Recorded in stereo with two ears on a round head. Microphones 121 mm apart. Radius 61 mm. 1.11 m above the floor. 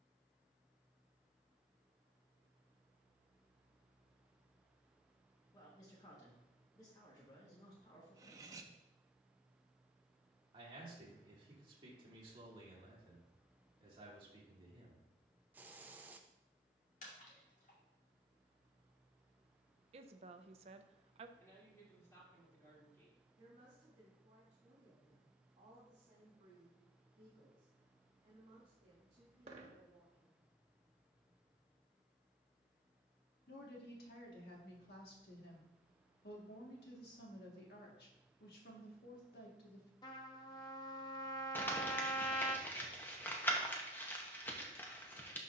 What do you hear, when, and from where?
5.5 s a man speaking: 25° left (ahead or behind), 1.4 m
8.1 s cutlery clinking: 25° right (ahead or behind), 0.6 m
10.5 s a man speaking: 35° right (ahead or behind), 2 m
15.5 s a hiss: 10° right (ahead or behind), 0.5 m
17.0 s a splash: 60° left (ahead or behind), 1.9 m
19.9 s a woman speaking: 45° right (ahead or behind), 0.6 m
21.4 s a woman speaking: 20° left (ahead or behind), 3 m
23.4 s a woman speaking: 45° right (ahead or behind), 2.5 m
29.5 s a dropped coin: 45° right (ahead or behind), 1.1 m
33.5 s a woman speaking: 80° left, 1.7 m
40.0 s a trumpet: 30° left (ahead or behind), 0.7 m
41.5 s crumpling: 15° left (ahead or behind), 0.9 m